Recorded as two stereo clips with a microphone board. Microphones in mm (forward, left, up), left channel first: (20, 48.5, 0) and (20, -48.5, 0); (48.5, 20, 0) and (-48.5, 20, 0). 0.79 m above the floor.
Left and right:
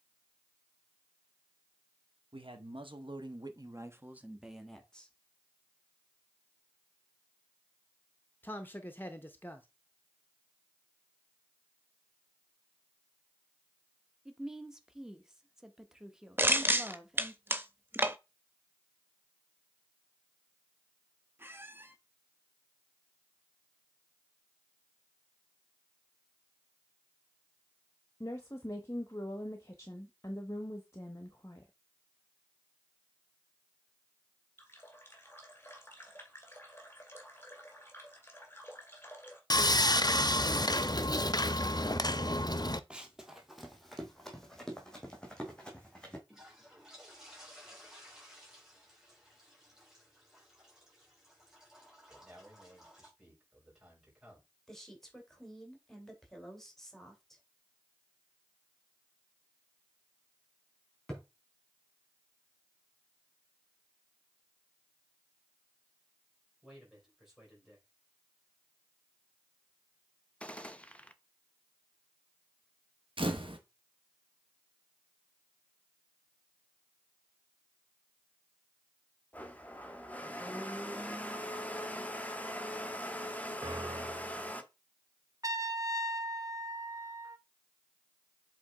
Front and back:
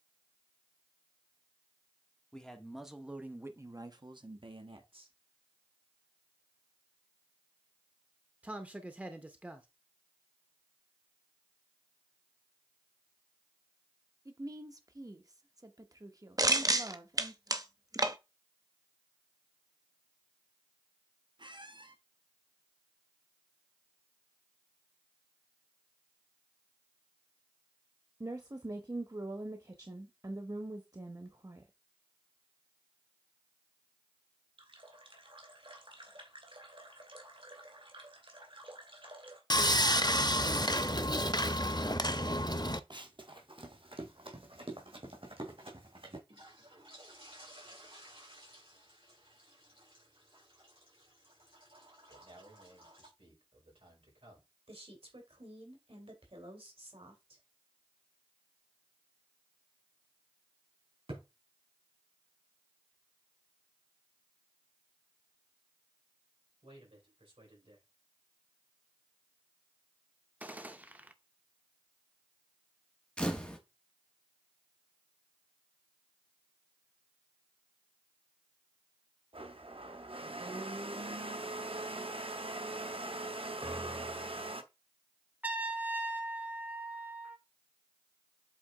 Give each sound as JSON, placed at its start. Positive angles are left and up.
{"t": 2.3, "sound": "a man speaking", "azimuth_deg": -80, "distance_m": 1.6}
{"t": 8.4, "sound": "a man speaking", "azimuth_deg": 125, "distance_m": 0.7}
{"t": 14.2, "sound": "a woman speaking", "azimuth_deg": -170, "distance_m": 1.0}
{"t": 16.4, "sound": "crushing", "azimuth_deg": -150, "distance_m": 0.6}
{"t": 21.4, "sound": "a squeak", "azimuth_deg": -155, "distance_m": 0.8}
{"t": 28.2, "sound": "a woman speaking", "azimuth_deg": 140, "distance_m": 0.9}
{"t": 34.6, "sound": "a running tap", "azimuth_deg": 155, "distance_m": 2.0}
{"t": 39.5, "sound": "sawing", "azimuth_deg": 45, "distance_m": 0.5}
{"t": 42.9, "sound": "running footsteps", "azimuth_deg": -165, "distance_m": 1.2}
{"t": 46.3, "sound": "a toilet flushing", "azimuth_deg": -175, "distance_m": 3.5}
{"t": 52.1, "sound": "a man speaking", "azimuth_deg": -175, "distance_m": 5.0}
{"t": 54.7, "sound": "a woman speaking", "azimuth_deg": 175, "distance_m": 2.5}
{"t": 61.1, "sound": "a thud", "azimuth_deg": 170, "distance_m": 4.0}
{"t": 66.6, "sound": "a man speaking", "azimuth_deg": -175, "distance_m": 4.0}
{"t": 70.4, "sound": "a gunshot", "azimuth_deg": 140, "distance_m": 0.6}
{"t": 73.2, "sound": "a camera shutter", "azimuth_deg": -80, "distance_m": 1.1}
{"t": 79.3, "sound": "a blender", "azimuth_deg": 165, "distance_m": 0.8}
{"t": 83.6, "sound": "a piano", "azimuth_deg": -145, "distance_m": 0.6}
{"t": 85.4, "sound": "a trumpet", "azimuth_deg": -115, "distance_m": 0.9}